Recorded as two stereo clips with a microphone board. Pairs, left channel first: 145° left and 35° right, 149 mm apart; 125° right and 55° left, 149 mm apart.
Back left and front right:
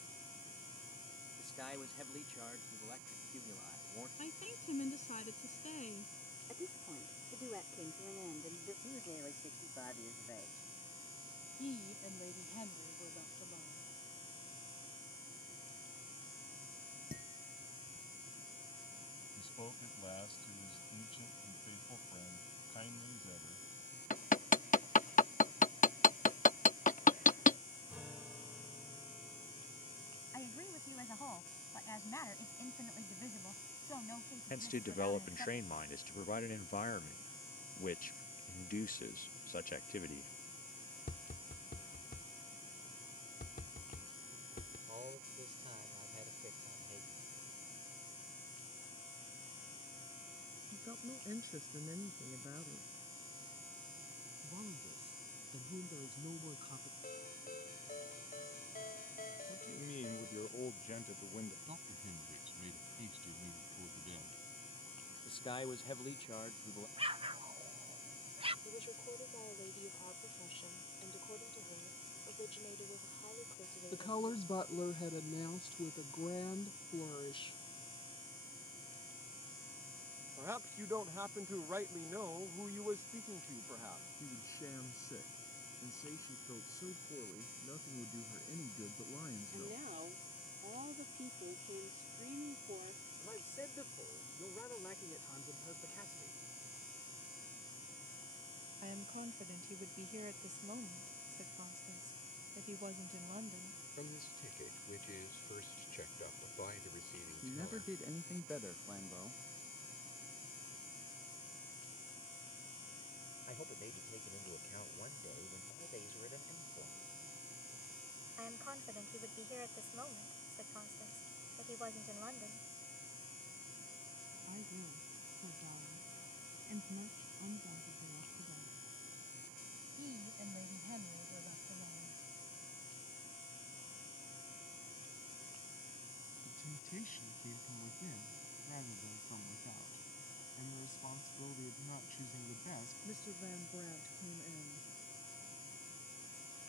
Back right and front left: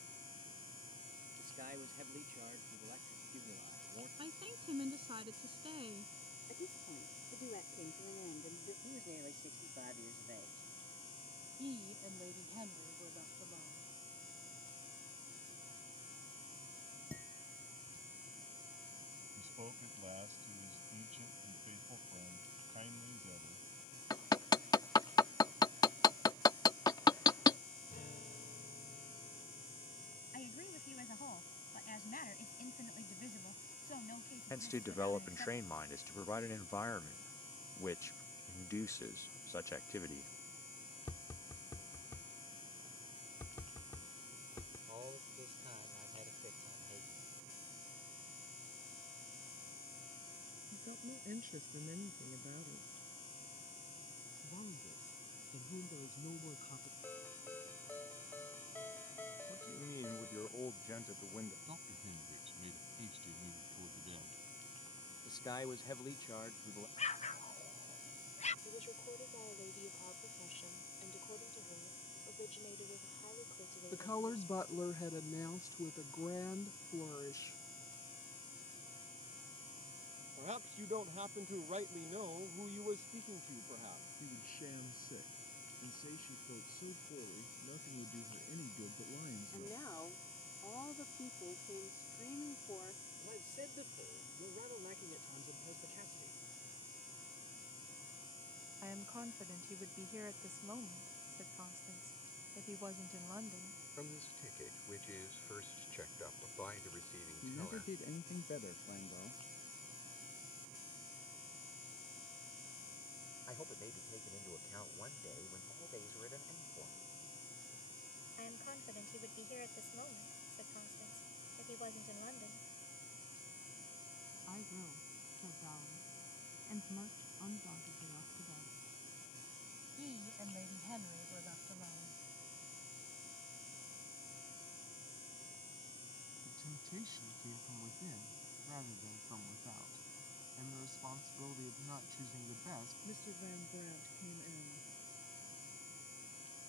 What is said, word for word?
The sky was heavily charged with electric stimuli. I thanked him and decided to stay. At this point, the duet came to an end, and the viewed nearly sixty-five years of age. He and Lady Henry were left alone. He spoke at last to his ancient and faithful friend, kindly as ever. I agree with you as a whole, but as matter is infinitely divisible, so no case. Hence, to develop and train mind is to provide an environment which induces such activity. All this time I've had a fix on Hayden. He felt no interest in anything about it. Volunteers, in whom there is no more competition. What do you mean with your old gent at the window? Doctor Hendricks made a hasty move toward the bed. The sky was heavily charged with... It was recorded by a lady of our profession, and according to her, originated with a highly cultivated... The colored butler had announced with a grand flourish. Perhaps you don't happen to rightly know who you were speaking to, perhaps. She was sham sick, and say she felt so poorly, nothing would do her any good but lying. And now, all the people came streaming forth. As I've said before, you're rather lacking at times in perspicacity. I am confident he would be here at this moment, said Constance, if he wasn't in London. From his ticket, which is first checked up, applying to receiving... He never did anything better, Flambeau. I hope it may be taken into account one day when holidays are at an endpoint. I am confident he would be here at this moment, said Constance, if he wasn't in London. I will, said Darwin, and most undauntedly left the bed. He and Lady Henry were left alone. The temptation came from within, rather than from without, and the responsibility of not choosing the best. Mister Van Brandt came in.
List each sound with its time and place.
1.4 s a man speaking: 60° left
4.2 s a woman speaking: 105° left
6.5 s a woman speaking: 120° right
8.8 s a man speaking: 75° left
11.6 s a woman speaking: 105° left
17.1 s dishes clattering: 45° right
19.4 s a man speaking: 95° left
24.1 s hammering: 170° left
27.9 s a guitar: 115° right
30.3 s a woman speaking: 145° right
34.5 s a man speaking: 165° left
41.1 s tapping: 165° left
44.9 s a man speaking: 10° left
50.7 s a woman speaking: 35° left
54.4 s a woman speaking: 85° right
57.0 s a ringtone: 160° left
59.5 s a man speaking: 170° left
61.7 s a man speaking: 10° left
65.2 s a man speaking: 175° right
67.0 s an explosion: 85° right
68.7 s a woman speaking: 165° right
73.9 s a woman speaking: straight behind
80.4 s a man speaking: 35° left
84.2 s a man speaking: 145° right
89.5 s a woman speaking: 55° right
93.2 s a man speaking: 70° left
98.8 s a woman speaking: 15° right
104.0 s a man speaking: 155° left
107.4 s a man speaking: 120° right
113.5 s a man speaking: 165° left
118.4 s a woman speaking: 110° right
124.5 s a woman speaking: 50° right
130.0 s a woman speaking: 30° right
136.4 s a man speaking: 120° left
143.0 s a woman speaking: 145° right